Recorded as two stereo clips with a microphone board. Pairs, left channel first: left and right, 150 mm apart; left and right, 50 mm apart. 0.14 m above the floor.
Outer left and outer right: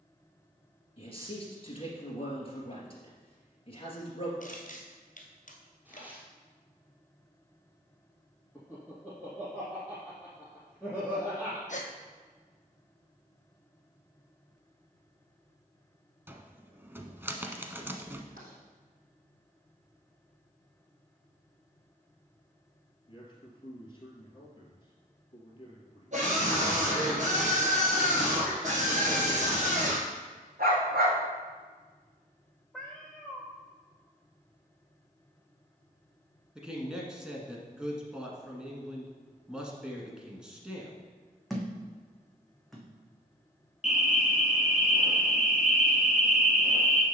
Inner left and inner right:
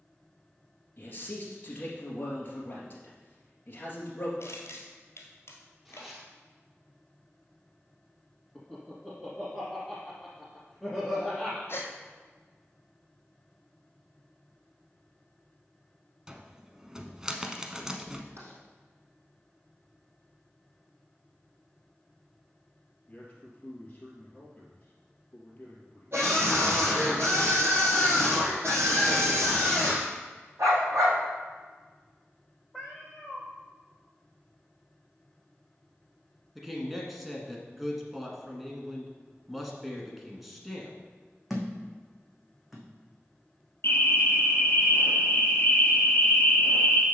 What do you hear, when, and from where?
1.0 s a man speaking: 40° left (ahead or behind), 2.5 m
4.4 s crushing: 65° left (ahead or behind), 1.4 m
5.8 s tearing paper: 10° right (ahead or behind), 1.7 m
8.6 s laughter: 10° left (ahead or behind), 3 m
11.7 s a gasp: 55° left (ahead or behind), 1.1 m
16.3 s a cupboard door: 15° right (ahead or behind), 0.6 m
18.4 s writing: 65° right (ahead or behind), 3.5 m
23.1 s a man speaking: 35° left (ahead or behind), 2.5 m
26.1 s a scream: 55° right (ahead or behind), 2.5 m
30.6 s a dog barking: 80° right, 3.5 m
32.7 s a cat meowing: 5° left (ahead or behind), 3 m
36.5 s a man speaking: 5° right (ahead or behind), 1.4 m
41.5 s a thud: centre (ahead or behind), 1.5 m
43.8 s an alarm: 45° left (ahead or behind), 2.5 m